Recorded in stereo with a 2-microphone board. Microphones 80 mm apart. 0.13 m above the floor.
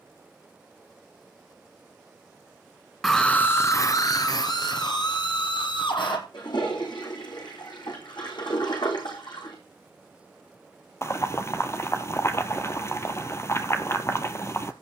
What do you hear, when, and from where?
3.0 s a scream: centre (ahead or behind), 1.1 m; by 6.2 s 75° left (ahead or behind), 4 m
6.3 s a toilet flushing: 70° left (ahead or behind), 4.5 m
11.0 s boiling: 35° left (ahead or behind), 1.0 m